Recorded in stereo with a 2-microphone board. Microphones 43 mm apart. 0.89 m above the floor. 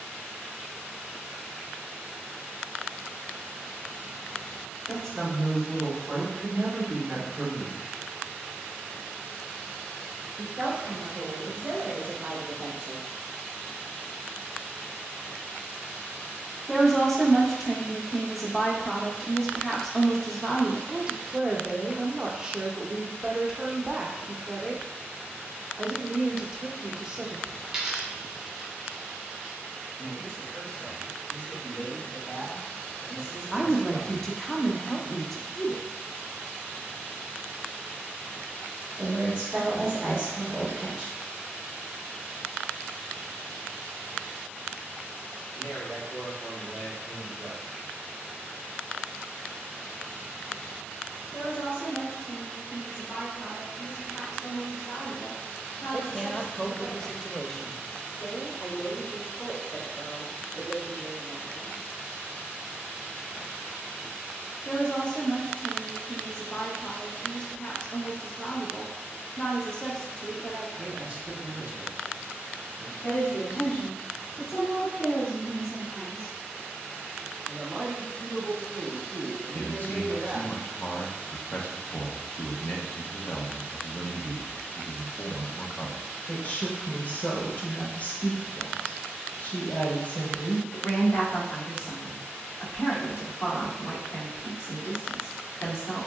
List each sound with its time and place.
4.9 s a woman speaking: 20° left (ahead or behind), 2 m; by 7.8 s 30° right (ahead or behind), 2.5 m
10.4 s a woman speaking: 40° right (ahead or behind), 1.2 m
16.7 s a woman speaking: 5° left (ahead or behind), 1.0 m
20.9 s a woman speaking: 15° right (ahead or behind), 0.7 m
27.6 s a dropped coin: 15° right (ahead or behind), 1.0 m
30.0 s a man speaking: 5° left (ahead or behind), 1.9 m
33.5 s a woman speaking: 10° left (ahead or behind), 0.6 m
39.0 s a woman speaking: 25° right (ahead or behind), 2.0 m
45.5 s a man speaking: 40° left (ahead or behind), 2 m
51.3 s a woman speaking: 55° left (ahead or behind), 1.4 m
55.9 s a man speaking: 10° left (ahead or behind), 0.7 m
58.2 s a woman speaking: 35° left (ahead or behind), 1.9 m
64.7 s a woman speaking: 15° left (ahead or behind), 1.0 m
70.8 s a man speaking: 30° right (ahead or behind), 1.1 m
73.0 s a woman speaking: 30° left (ahead or behind), 1.8 m
77.5 s a man speaking: 25° right (ahead or behind), 1.0 m
79.5 s a man speaking: 40° left (ahead or behind), 0.9 m
86.3 s a woman speaking: 35° left (ahead or behind), 1.0 m
90.7 s a woman speaking: 55° left (ahead or behind), 1.7 m